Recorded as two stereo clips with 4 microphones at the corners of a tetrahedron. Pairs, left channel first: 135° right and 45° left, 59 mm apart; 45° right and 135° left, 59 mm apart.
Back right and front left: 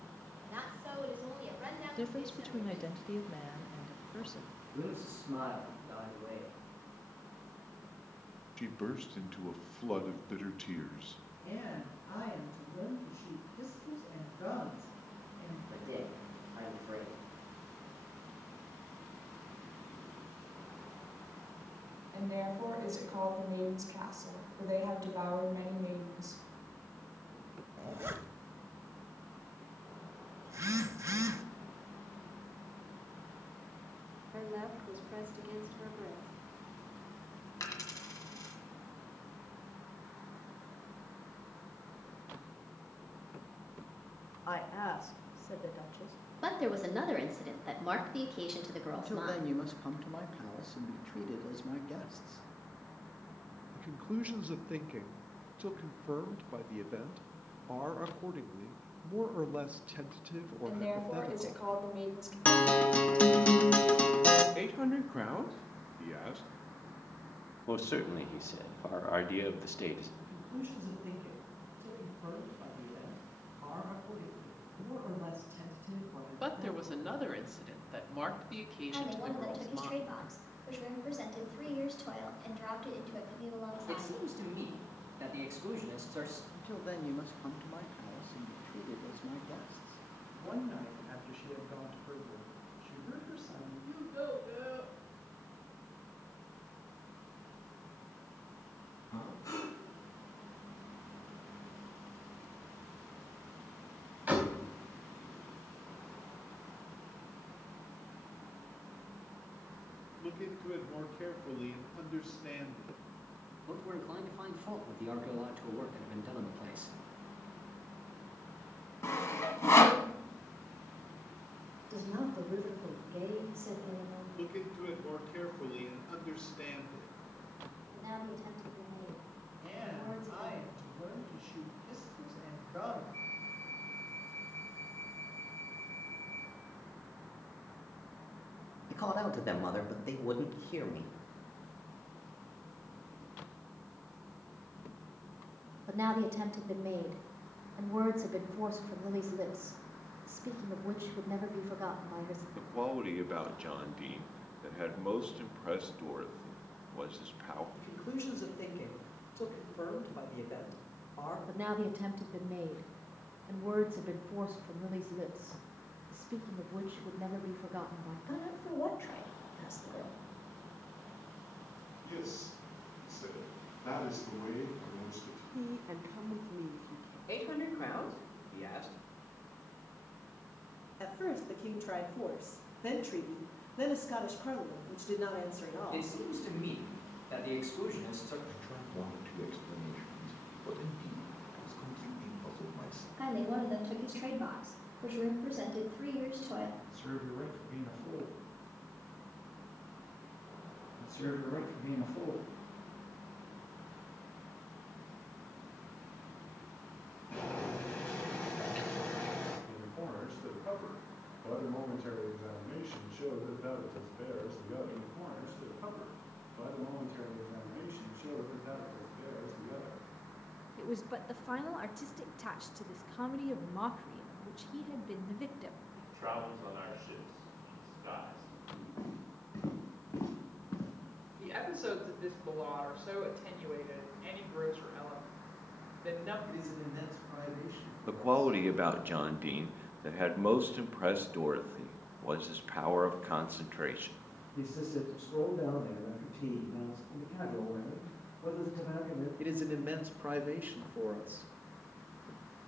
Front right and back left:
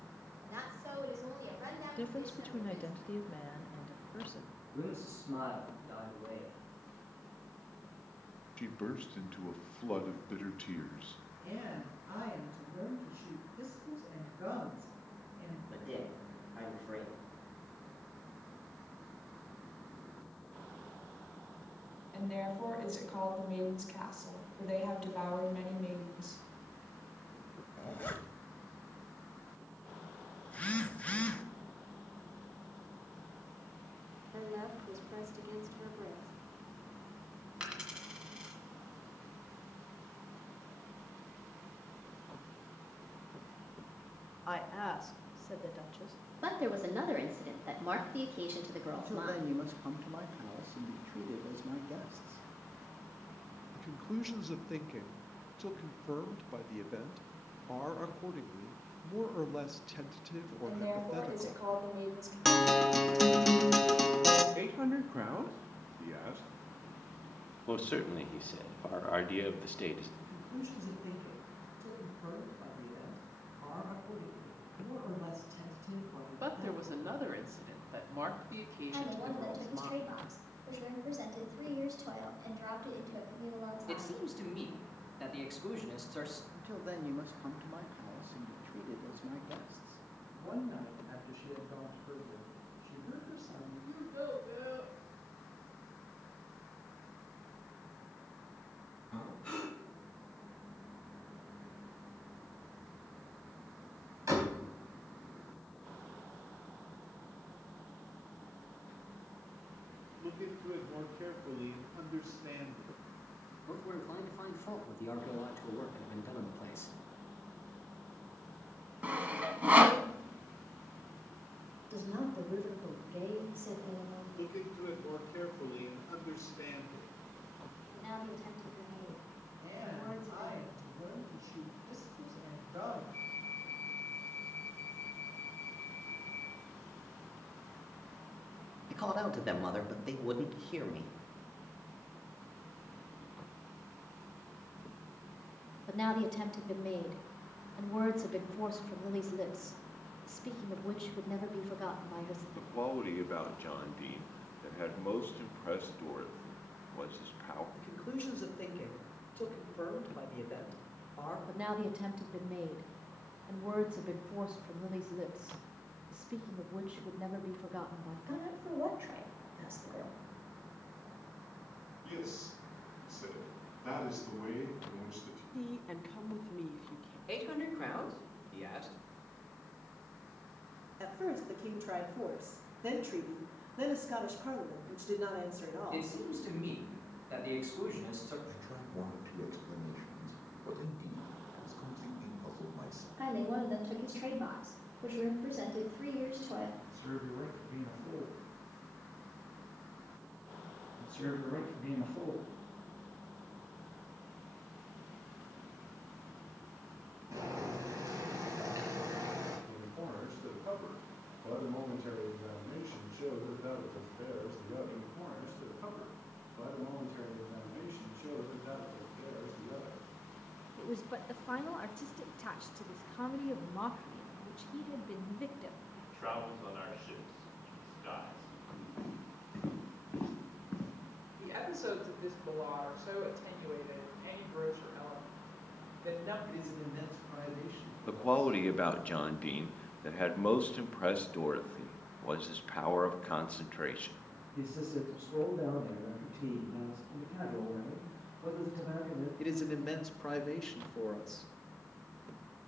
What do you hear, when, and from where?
0.5 s a woman speaking: 95° left, 2.5 m; by 3.0 s 120° left, 5 m
2.0 s a woman speaking: 70° right, 0.6 m
4.7 s a man speaking: 90° left, 4.5 m
8.6 s a man speaking: 75° right, 0.8 m
11.4 s a woman speaking: 165° right, 6 m
15.7 s a man speaking: 65° left, 4 m
22.1 s a woman speaking: 50° left, 3.5 m
27.8 s a zipper: 10° left, 0.8 m
30.4 s a phone buzzing: 15° left, 0.5 m
34.3 s a woman speaking: 105° left, 1.4 m
37.6 s a dropped coin: 150° right, 1.8 m
44.5 s a woman speaking: 125° right, 1.0 m
46.4 s a woman speaking: 120° left, 0.9 m
48.9 s a man speaking: 150° left, 0.8 m
53.7 s a man speaking: 50° left, 0.5 m
60.6 s a woman speaking: 130° left, 2.0 m
62.5 s a guitar: 125° right, 0.7 m
64.5 s a man speaking: 125° left, 0.7 m
67.7 s a man speaking: 105° right, 1.0 m
70.2 s a man speaking: 95° left, 6 m
76.4 s a woman speaking: 130° left, 1.3 m
78.9 s a woman speaking: 140° left, 3.5 m
83.9 s a man speaking: 45° left, 1.7 m
86.5 s a man speaking: 175° left, 0.9 m
90.3 s a woman speaking: 125° left, 4 m
93.8 s a child speaking: 95° left, 5.5 m
99.1 s breathing: 125° right, 5.5 m
104.3 s a door slam: 105° left, 3.5 m
110.2 s a man speaking: 150° left, 1.0 m
113.7 s a man speaking: 15° right, 1.5 m
119.0 s sawing: 165° right, 1.0 m
121.9 s a woman speaking: 85° left, 3 m
124.3 s a man speaking: 80° right, 1.4 m
127.9 s a woman speaking: 60° left, 5.5 m
129.6 s a woman speaking: 125° left, 4 m
133.1 s a flute: 100° right, 2.5 m
138.9 s a man speaking: 145° right, 1.1 m
145.9 s a woman speaking: 35° left, 1.6 m
152.6 s a man speaking: 20° right, 1.0 m
157.8 s a man speaking: 105° right, 2.5 m
161.5 s a woman speaking: 80° left, 0.8 m
168.3 s a woman speaking: straight behind, 3 m
172.0 s a man speaking: 145° right, 5.5 m
175.5 s a woman speaking: 30° left, 0.6 m
177.3 s a man speaking: 130° right, 2.5 m
181.0 s a woman speaking: straight behind, 1.2 m
185.9 s a man speaking: 175° right, 4.5 m
188.5 s a man speaking: 160° left, 3 m
193.2 s a woman speaking: 95° left, 1.8 m
196.8 s a man speaking: 140° left, 4 m
201.0 s a man speaking: 115° right, 5.5 m
207.3 s boiling: 165° left, 3.5 m
209.7 s a man speaking: 140° left, 3 m
214.9 s a man speaking: 90° left, 5 m
220.8 s a woman speaking: 65° right, 0.6 m
225.9 s a man speaking: 55° left, 5 m
229.0 s footsteps: 120° right, 4 m; by 230.9 s 105° right, 3 m
231.4 s a woman speaking: 110° left, 2 m
236.5 s a man speaking: 75° left, 6 m
238.1 s a man speaking: 10° left, 0.8 m
244.5 s a man speaking: 165° right, 4 m
249.4 s a man speaking: 30° left, 1.2 m